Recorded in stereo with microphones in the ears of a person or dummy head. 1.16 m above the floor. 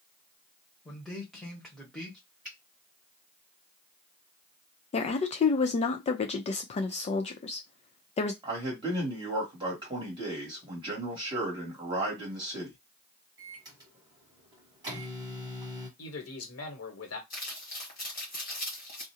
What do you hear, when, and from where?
0.8 s a man speaking: centre (ahead or behind), 1.0 m
2.4 s a finger snap: 5° right (ahead or behind), 1.3 m
4.9 s a woman speaking: 30° left (ahead or behind), 0.5 m
8.4 s a man speaking: 25° right (ahead or behind), 1.1 m
13.4 s a microwave: 20° right (ahead or behind), 1.2 m
16.0 s a man speaking: 75° left (ahead or behind), 1.1 m
17.3 s crumpling: 45° left (ahead or behind), 1.0 m